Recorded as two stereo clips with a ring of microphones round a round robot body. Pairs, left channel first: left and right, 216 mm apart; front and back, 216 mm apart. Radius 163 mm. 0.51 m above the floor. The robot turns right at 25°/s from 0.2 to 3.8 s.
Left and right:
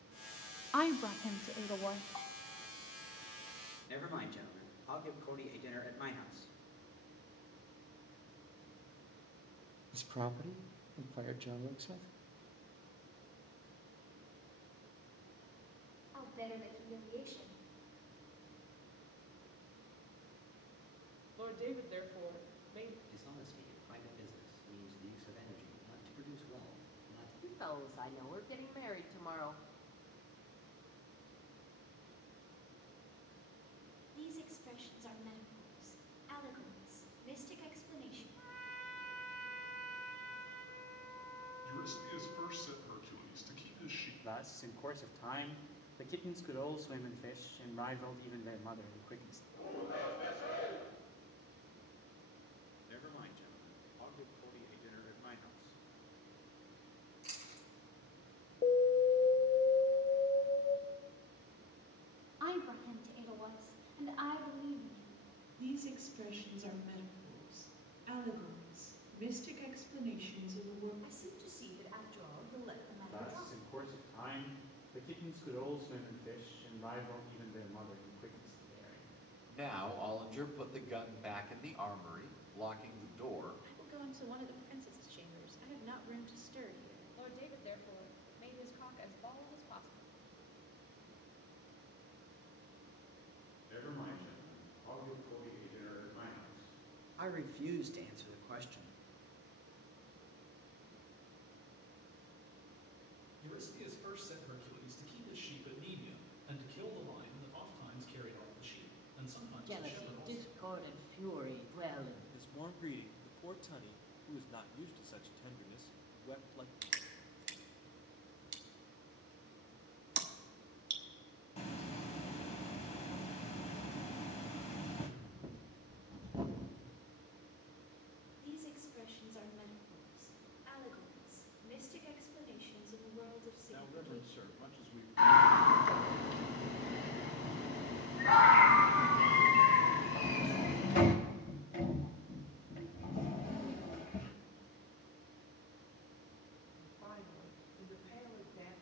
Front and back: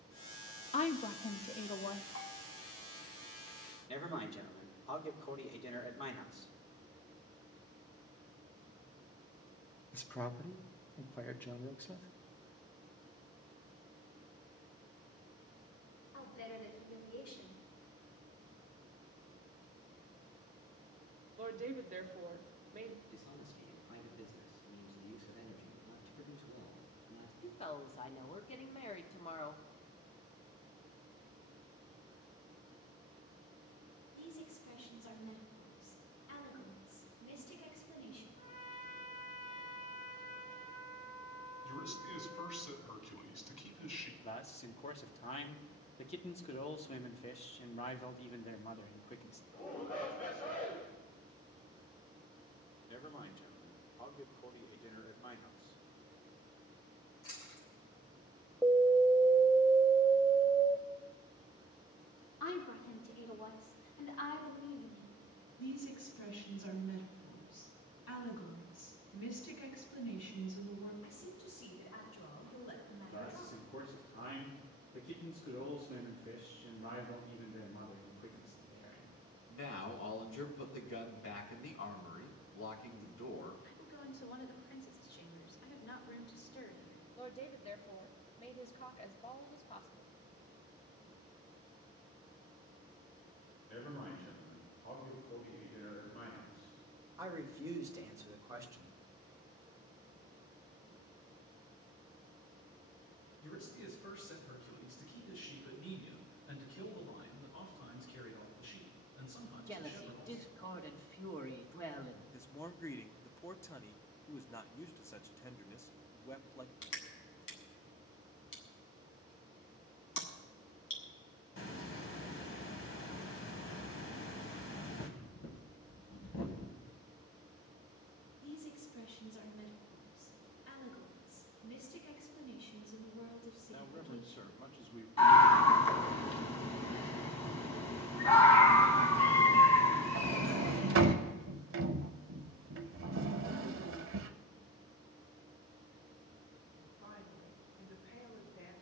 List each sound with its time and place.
0.7 s a woman speaking: 5° left, 0.7 m; by 2.0 s 40° left, 0.7 m
2.1 s a bell: 20° left, 1.8 m; by 2.5 s 30° left, 1.8 m
3.9 s a man speaking: 55° left, 2 m
9.9 s a man speaking: 70° right, 0.7 m
16.1 s a woman speaking: 15° right, 6 m
21.4 s a woman speaking: 140° right, 1.2 m
23.1 s a man speaking: straight ahead, 6 m
27.4 s a woman speaking: 30° left, 1.0 m
34.1 s a woman speaking: straight ahead, 5.5 m
38.4 s a trumpet: 5° left, 3.5 m
41.6 s a man speaking: 60° left, 3.5 m
44.2 s a man speaking: 30° left, 1.3 m
49.5 s a shout: 50° left, 6.5 m
52.9 s a man speaking: 65° left, 1.8 m
57.2 s chewing: 35° right, 6.5 m
58.6 s an alarm: 90° left, 0.8 m
62.4 s a woman speaking: 25° right, 3.5 m
65.6 s a woman speaking: 40° right, 4.5 m
71.0 s a woman speaking: 25° right, 6 m
73.1 s a man speaking: 10° left, 4 m
79.5 s a man speaking: 5° right, 2.5 m
83.6 s a woman speaking: 45° right, 2 m
87.2 s a woman speaking: 45° left, 1.4 m
93.7 s a man speaking: 45° left, 7 m
97.2 s a man speaking: 105° right, 1.1 m
103.4 s a man speaking: 30° right, 4.5 m
109.7 s a man speaking: 55° right, 1.4 m
112.3 s a man speaking: 60° left, 0.8 m
116.8 s crushing: 50° right, 1.1 m
121.6 s a hiss: 30° left, 2 m
125.2 s breathing: 20° right, 2.0 m
128.4 s a woman speaking: 10° left, 7.5 m
133.7 s a man speaking: 55° left, 1.6 m
135.2 s a scream: 60° left, 5.5 m
140.2 s a sliding door: 155° left, 0.9 m
146.8 s a woman speaking: 20° left, 4 m